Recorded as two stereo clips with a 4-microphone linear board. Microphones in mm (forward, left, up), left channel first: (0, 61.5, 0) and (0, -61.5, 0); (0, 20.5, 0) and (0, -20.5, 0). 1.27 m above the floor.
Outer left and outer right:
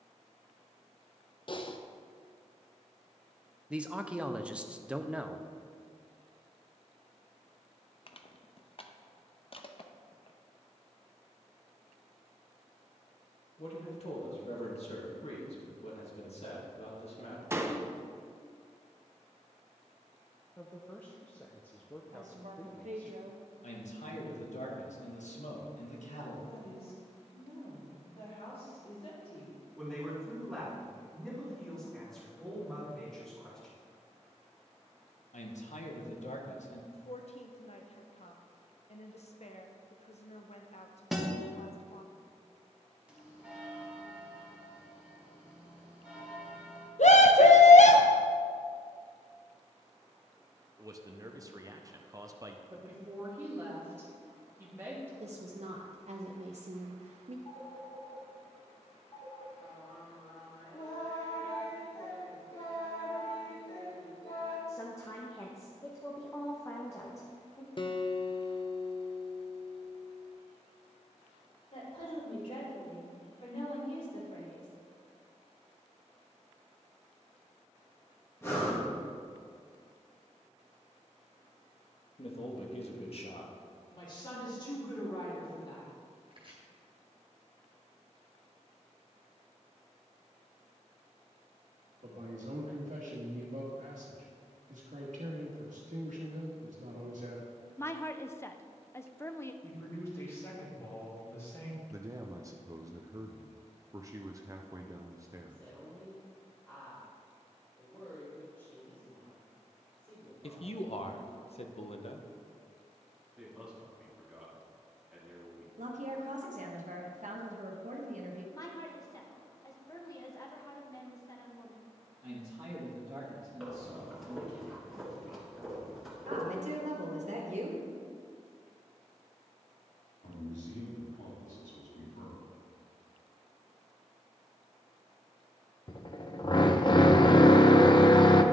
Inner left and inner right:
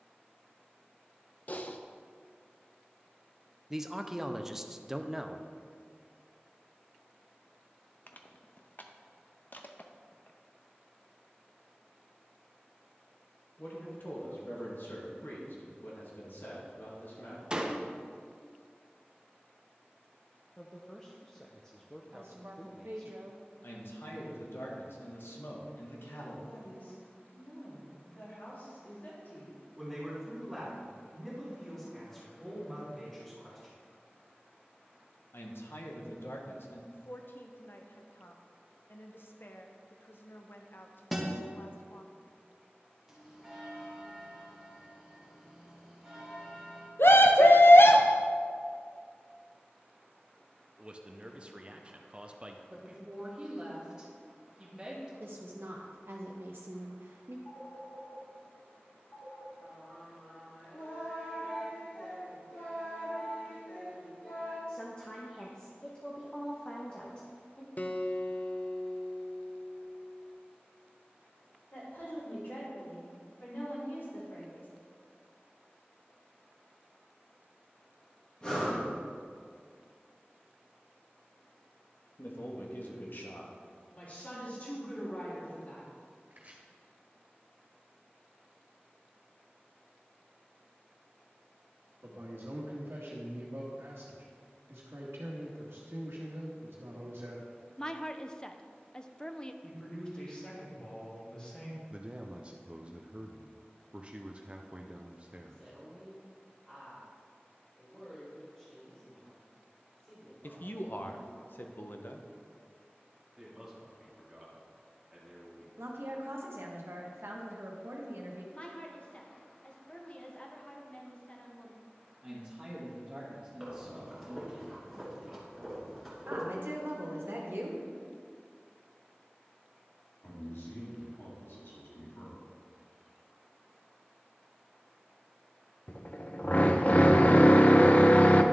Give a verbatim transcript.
These archaeologists don't know. What you have told us, Reverend Sir, agrees with what has been said about this matter. Of the first few sentences work out completely. I am tired of the darkness and the smoke and the cattle. No, the house is empty. When they were through laughing, Nimbleheels answered Old Mother Nature's question. I am tired of the darkness and the fourteenth night had come, and in despair the prisoner went out to find the last one. Was the nervous reaction caused by... But before he left, he begged... This was not, as it may seem... Some time hence, it will be all found out. And... That puzzled me dreadfully, for no one used the phrase. Mytholwyn is a good shot. My son is too good a rider for that. But by his own confession in the above passage, his criterion for distinguishing them is not always adequate. My heart is set, as firmly... He produced a second ball of the same... Madame, I suppose, had heard me, for she was halfway down the stairs. Ah, the word which is... If you are, said Belinda, they must not be forgotten, and there will be... Lapierre cross-examined her and found that her report of the interview... My heart is set, as firmly as ever heart of man was set on woman. I am tired of the darkness and the smoke and the cattle. Ah, my dear Lovell, is that you? A museum hypothesis was confirmed.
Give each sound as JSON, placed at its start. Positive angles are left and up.
{"t": 1.5, "sound": "typing on a keyboard", "side_deg": 40, "distance_m": 0.5}
{"t": 3.7, "sound": "a man speaking", "side_deg": -10, "distance_m": 0.5}
{"t": 8.1, "sound": "crushing", "side_deg": 45, "distance_m": 0.6}
{"t": 13.6, "sound": "a man speaking", "side_deg": 55, "distance_m": 2.5}
{"t": 17.5, "sound": "a door slam", "side_deg": -20, "distance_m": 0.6}
{"t": 20.6, "sound": "a man speaking", "side_deg": 15, "distance_m": 0.7}
{"t": 22.1, "sound": "a woman speaking", "side_deg": -75, "distance_m": 0.8}
{"t": 23.6, "sound": "a man speaking", "side_deg": 70, "distance_m": 1.6}
{"t": 26.5, "sound": "a woman speaking", "side_deg": 50, "distance_m": 3.0}
{"t": 29.8, "sound": "a man speaking", "side_deg": 5, "distance_m": 2.5}
{"t": 35.3, "sound": "a man speaking", "side_deg": 70, "distance_m": 1.2}
{"t": 36.9, "sound": "a woman speaking", "side_deg": 60, "distance_m": 0.8}
{"t": 41.1, "sound": "a guitar", "side_deg": 0, "distance_m": 1.3}
{"t": 43.1, "sound": "a bell", "side_deg": -10, "distance_m": 2.5}
{"t": 47.0, "sound": "a scream", "side_deg": 65, "distance_m": 0.8}
{"t": 50.8, "sound": "a man speaking", "side_deg": -30, "distance_m": 0.7}
{"t": 52.7, "sound": "a woman speaking", "side_deg": -20, "distance_m": 2.5}
{"t": 55.2, "sound": "a woman speaking", "side_deg": -60, "distance_m": 0.6}
{"t": 57.5, "sound": "a phone ringing", "side_deg": 40, "distance_m": 2.0}
{"t": 59.6, "sound": "singing", "side_deg": 40, "distance_m": 3.0}
{"t": 64.7, "sound": "a woman speaking", "side_deg": 25, "distance_m": 0.9}
{"t": 67.8, "sound": "a guitar", "side_deg": 40, "distance_m": 0.6}
{"t": 71.7, "sound": "a woman speaking", "side_deg": 65, "distance_m": 3.5}
{"t": 78.4, "sound": "breathing", "side_deg": 20, "distance_m": 2.0}
{"t": 82.2, "sound": "a man speaking", "side_deg": 55, "distance_m": 1.5}
{"t": 83.9, "sound": "a woman speaking", "side_deg": 35, "distance_m": 2.5}
{"t": 86.3, "sound": "chopping", "side_deg": -45, "distance_m": 2.0}
{"t": 92.0, "sound": "a man speaking", "side_deg": -75, "distance_m": 1.5}
{"t": 97.8, "sound": "a woman speaking", "side_deg": 20, "distance_m": 0.5}
{"t": 99.6, "sound": "a man speaking", "side_deg": 20, "distance_m": 2.5}
{"t": 101.9, "sound": "a man speaking", "side_deg": -25, "distance_m": 0.5}
{"t": 105.5, "sound": "a woman speaking", "side_deg": 20, "distance_m": 3.5}
{"t": 110.4, "sound": "a man speaking", "side_deg": 55, "distance_m": 0.8}
{"t": 113.4, "sound": "a man speaking", "side_deg": -5, "distance_m": 2.5}
{"t": 115.8, "sound": "a woman speaking", "side_deg": -80, "distance_m": 1.3}
{"t": 118.5, "sound": "a woman speaking", "side_deg": 30, "distance_m": 1.2}
{"t": 122.2, "sound": "a man speaking", "side_deg": -30, "distance_m": 1.7}
{"t": 123.6, "sound": "breathing", "side_deg": 0, "distance_m": 3.0}
{"t": 126.3, "sound": "a woman speaking", "side_deg": -70, "distance_m": 1.6}
{"t": 130.2, "sound": "a man speaking", "side_deg": 80, "distance_m": 3.0}
{"t": 135.9, "sound": "a drill", "side_deg": 35, "distance_m": 0.5}